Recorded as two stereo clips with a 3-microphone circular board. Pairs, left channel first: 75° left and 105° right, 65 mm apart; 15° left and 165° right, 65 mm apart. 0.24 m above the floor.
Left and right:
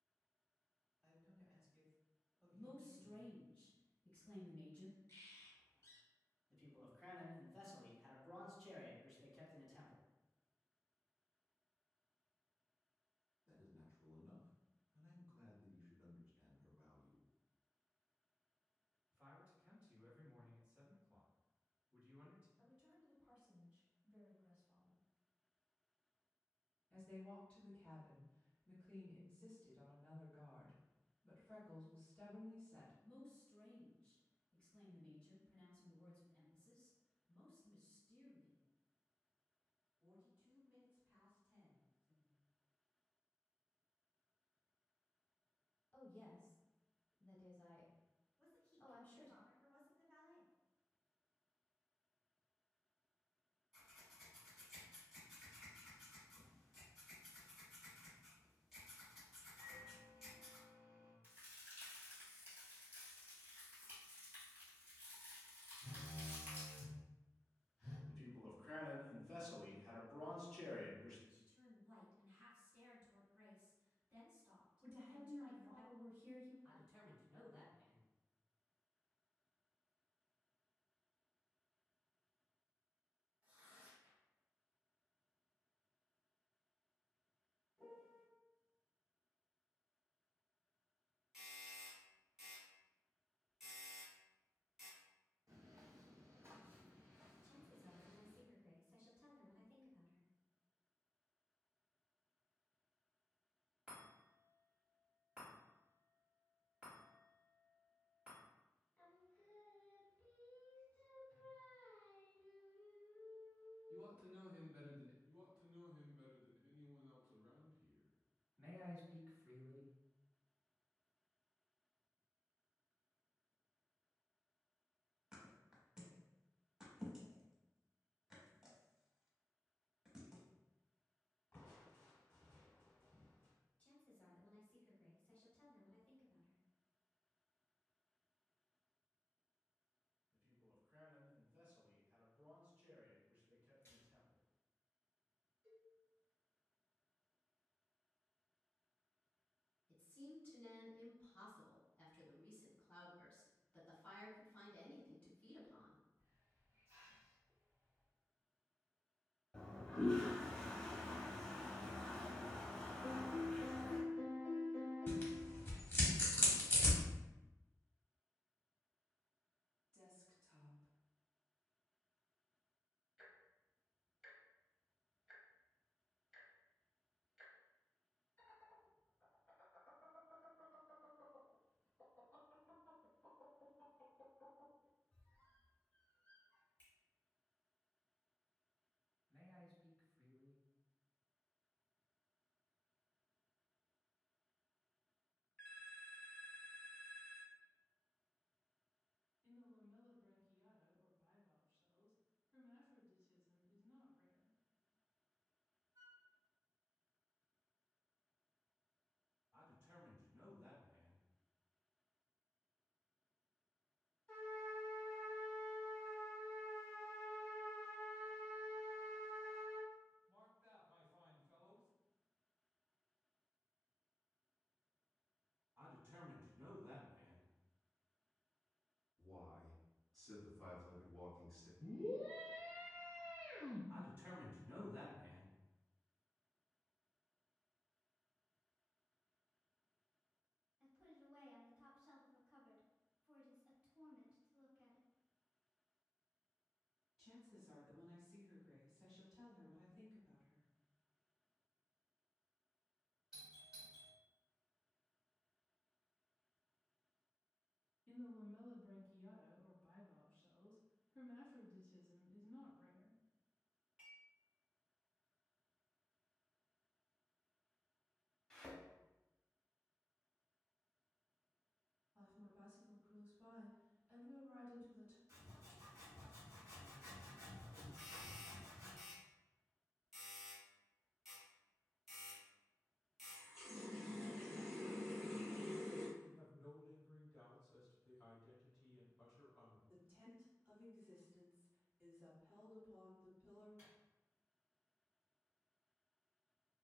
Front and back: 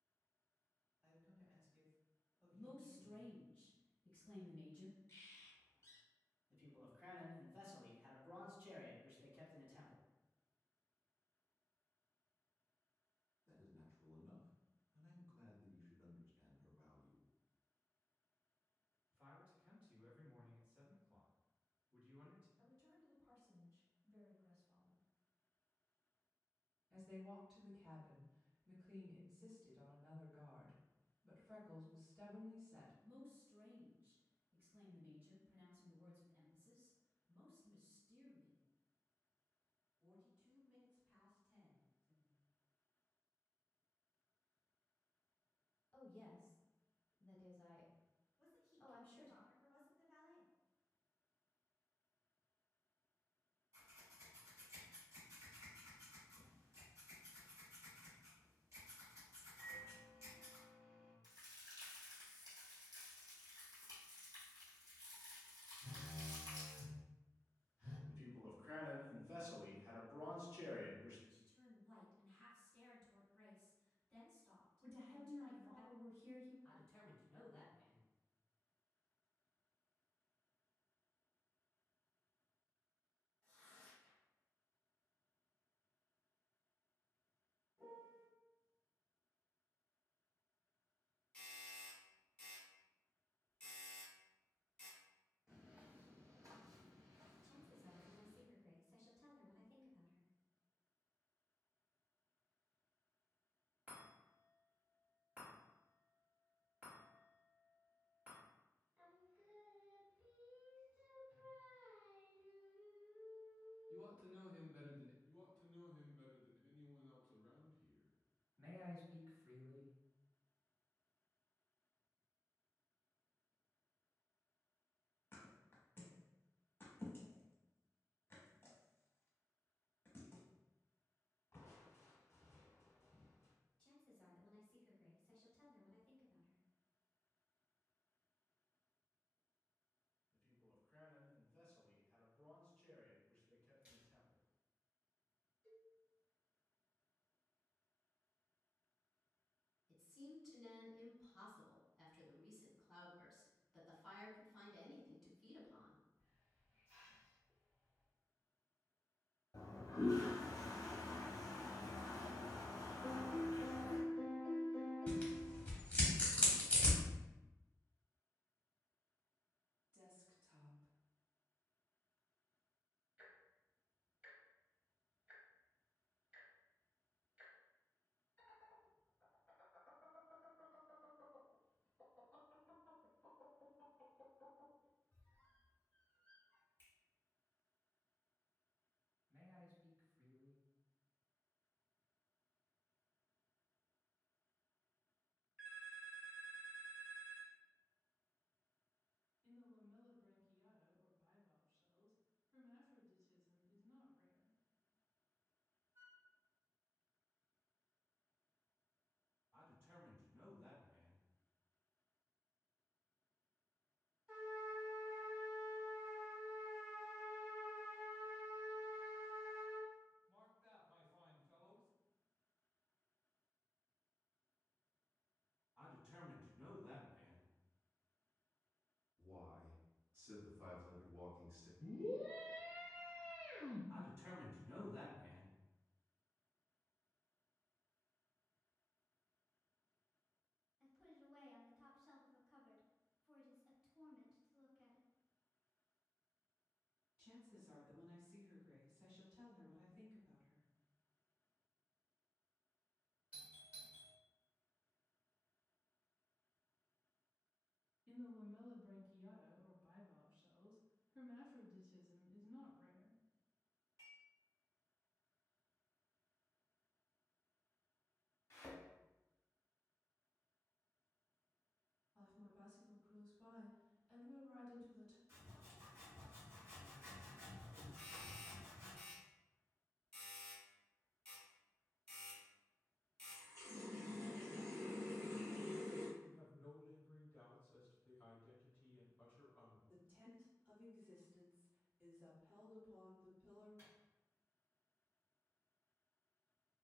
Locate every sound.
1.0 s a man speaking: 155° right, 1.6 m
2.5 s a woman speaking: 50° left, 1.4 m
5.1 s a bird: 50° left, 0.8 m
6.5 s a man speaking: 165° left, 1.0 m
13.5 s a man speaking: 150° right, 1.5 m
19.1 s a man speaking: 125° right, 1.1 m
22.6 s a woman speaking: 175° right, 1.8 m
26.9 s a woman speaking: 115° left, 1.5 m
33.0 s a woman speaking: 150° left, 1.9 m
40.0 s a woman speaking: 115° right, 1.4 m
45.9 s a woman speaking: 40° left, 1.0 m
48.4 s a woman speaking: 105° left, 1.5 m
53.7 s scissors: 170° left, 1.5 m
59.6 s a microwave: 120° right, 1.1 m
61.2 s a crack: 165° right, 1.3 m
65.8 s a phone buzzing: 165° right, 1.1 m
68.1 s a man speaking: 160° left, 1.6 m
71.3 s a woman speaking: 65° right, 1.7 m
74.8 s a woman speaking: 150° right, 2.0 m
76.6 s a man speaking: 50° right, 1.1 m
83.4 s tearing paper: 55° right, 0.9 m
87.8 s a piano: 160° left, 0.8 m
91.3 s a doorbell: 40° right, 1.5 m
95.5 s footsteps: 85° right, 0.6 m; by 98.4 s 155° left, 1.3 m
97.4 s a woman speaking: 160° right, 1.8 m
103.9 s a chime: 150° right, 1.5 m
109.0 s singing: 135° left, 0.7 m
113.9 s a man speaking: 115° right, 1.1 m
115.2 s a man speaking: 65° right, 1.2 m
118.6 s a man speaking: 175° right, 1.6 m
125.3 s a thud: 30° right, 0.7 m
131.5 s crushing: 35° left, 0.9 m
133.8 s a woman speaking: 60° left, 1.0 m
140.3 s a man speaking: 70° right, 1.5 m
143.8 s a splash: 125° left, 0.8 m
145.6 s a cowbell: 65° right, 1.5 m
149.9 s a woman speaking: 110° left, 1.3 m
156.2 s a hiss: 125° right, 1.0 m
159.5 s a toilet flushing: straight ahead, 0.6 m
163.0 s a piano: 60° right, 0.8 m
165.1 s tearing paper: 65° left, 0.6 m
169.9 s a woman speaking: 145° left, 1.4 m
173.2 s ticking: 175° left, 0.5 m
178.4 s laughter: 30° left, 1.5 m
185.1 s a squeak: 35° left, 0.7 m
186.8 s a finger snap: 30° left, 1.0 m
189.3 s a man speaking: 170° left, 2.0 m
195.6 s a phone ringing: 140° left, 0.8 m
199.4 s a woman speaking: 160° right, 1.8 m
205.9 s a flute: 125° right, 0.7 m
209.5 s a man speaking: 145° right, 1.9 m
214.3 s a trumpet: 130° left, 1.1 m
220.3 s a man speaking: 110° right, 1.8 m
225.8 s a man speaking: 95° right, 1.2 m
229.2 s a man speaking: 155° left, 1.4 m
231.8 s a scream: 70° right, 1.1 m
233.9 s a man speaking: 155° right, 1.9 m
240.8 s a woman speaking: 100° right, 0.9 m
247.2 s a woman speaking: 160° left, 1.1 m
253.3 s a doorbell: 165° right, 1.8 m
258.1 s a woman speaking: 140° left, 1.7 m
264.0 s dishes clattering: straight behind, 1.4 m
268.5 s a thud: 5° left, 0.7 m
272.1 s a woman speaking: 75° right, 1.8 m
275.3 s sawing: 130° right, 1.1 m
278.0 s a doorbell: 30° right, 1.4 m
283.2 s a running tap: 175° left, 1.6 m
286.2 s a woman speaking: 5° right, 1.2 m
289.9 s a woman speaking: 130° right, 1.2 m
293.8 s a microwave: 145° right, 1.6 m